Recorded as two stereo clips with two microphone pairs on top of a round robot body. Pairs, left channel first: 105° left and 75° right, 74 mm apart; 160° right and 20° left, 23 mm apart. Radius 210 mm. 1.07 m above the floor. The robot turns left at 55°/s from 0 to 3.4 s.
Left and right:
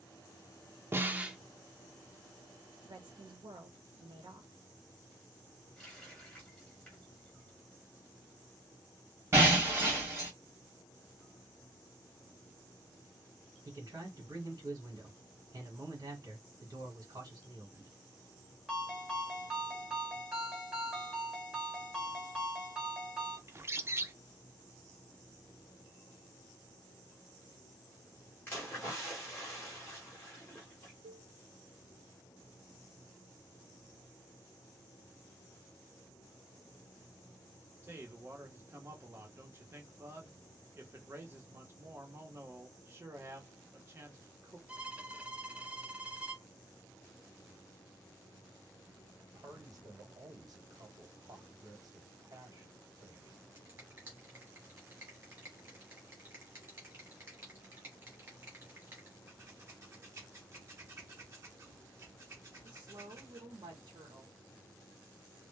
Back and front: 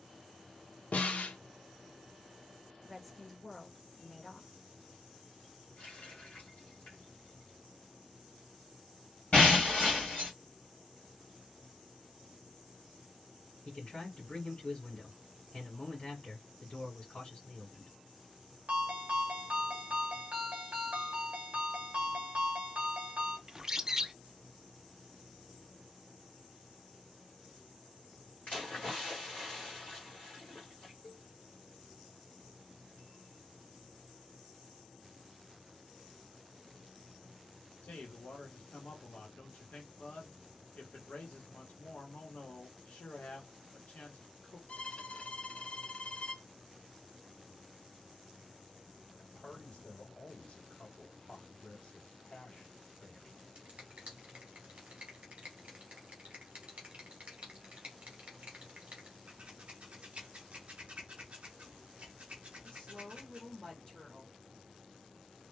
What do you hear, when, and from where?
0.9 s a snare drum: 140° right, 0.7 m; by 1.4 s 165° right, 0.7 m
2.8 s a woman speaking: 55° right, 0.8 m; by 4.5 s 85° right, 0.8 m
5.8 s a running tap: 175° right, 1.1 m
9.3 s breaking glass: 130° right, 1.0 m
13.7 s a man speaking: 100° right, 1.2 m
18.7 s a ringtone: 5° left, 0.6 m
23.5 s a bird: 20° right, 0.6 m
28.5 s a splash: 175° left, 1.0 m
31.0 s a cowbell: 80° right, 0.6 m
37.8 s a man speaking: 135° right, 0.8 m
44.7 s a violin: 155° right, 0.8 m
49.2 s a man speaking: 110° right, 1.3 m
53.5 s a finger snap: 15° right, 1.0 m
59.3 s scissors: 20° right, 0.6 m
62.6 s a woman speaking: 100° right, 0.8 m